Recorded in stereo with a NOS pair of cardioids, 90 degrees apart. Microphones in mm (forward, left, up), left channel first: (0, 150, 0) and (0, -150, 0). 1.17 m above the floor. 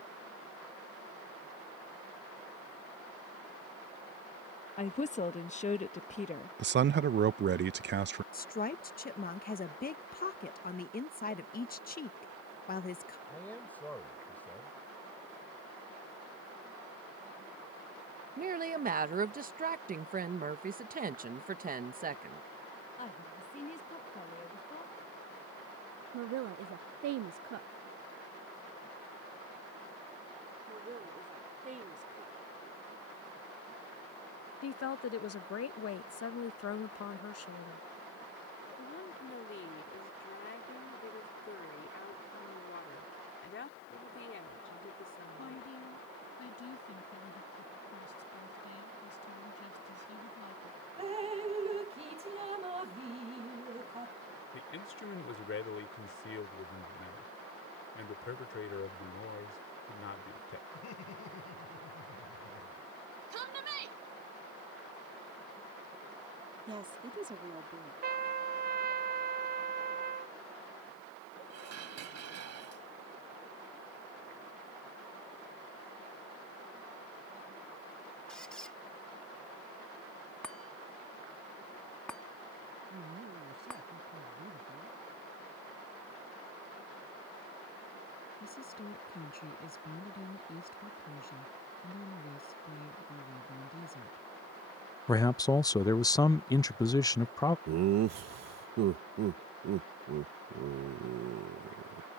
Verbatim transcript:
I whistled and showed it to Peter. The son had a rope ready to cast for... Striped Chipmunk has a big pocket on the inside of each cheek, while his... I am sorry, she said. Merely a matter of distracting friend Murphy's attention for ten seconds. I've never seen his portfolio before. Marilla is a famous cook. Marilla is a famous cook. He felt that it was a great weight suddenly thrown upon her shoulder. One in the lead is dragging a bit of Bury out from the water and up over the edge into the sunlight. One dear, I do think that we have picked Christ's birthday this time just as he would like it. The instrument was readily concealed within the ear, and the perpetrator of the noise could not be detected. Come to me! Yes, it is a real bird. This historic country is bounded on the east by Persia and on the west by the Arabian Desert. Perhaps also there was some interposition of property.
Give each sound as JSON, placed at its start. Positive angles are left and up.
{"t": 4.8, "sound": "a woman speaking", "azimuth_deg": 25}
{"t": 6.6, "sound": "a man speaking", "azimuth_deg": -35}
{"t": 8.3, "sound": "a woman speaking", "azimuth_deg": 30}
{"t": 13.3, "sound": "a man speaking", "azimuth_deg": 5}
{"t": 18.4, "sound": "a woman speaking", "azimuth_deg": -30}
{"t": 23.0, "sound": "a woman speaking", "azimuth_deg": 25}
{"t": 26.1, "sound": "a woman speaking", "azimuth_deg": -65}
{"t": 30.7, "sound": "a woman speaking", "azimuth_deg": -25}
{"t": 34.6, "sound": "a woman speaking", "azimuth_deg": 55}
{"t": 38.8, "sound": "a woman speaking", "azimuth_deg": 40}
{"t": 45.4, "sound": "a woman speaking", "azimuth_deg": 50}
{"t": 51.0, "sound": "dripping", "azimuth_deg": -20}
{"t": 54.5, "sound": "a man speaking", "azimuth_deg": 45}
{"t": 60.7, "sound": "laughter", "azimuth_deg": 65}
{"t": 63.3, "sound": "a woman speaking", "azimuth_deg": -65}
{"t": 66.7, "sound": "a woman speaking", "azimuth_deg": -15}
{"t": 68.0, "sound": "a trumpet", "azimuth_deg": -30}
{"t": 71.5, "sound": "dishes clattering", "azimuth_deg": -60}
{"t": 78.3, "sound": "a squeak", "azimuth_deg": 5}
{"t": 80.4, "sound": "a chime", "azimuth_deg": 5}
{"t": 82.9, "sound": "a man speaking", "azimuth_deg": -35}
{"t": 88.4, "sound": "a woman speaking", "azimuth_deg": 30}
{"t": 95.1, "sound": "a man speaking", "azimuth_deg": 15}
{"t": 97.7, "sound": "laughter", "azimuth_deg": -60}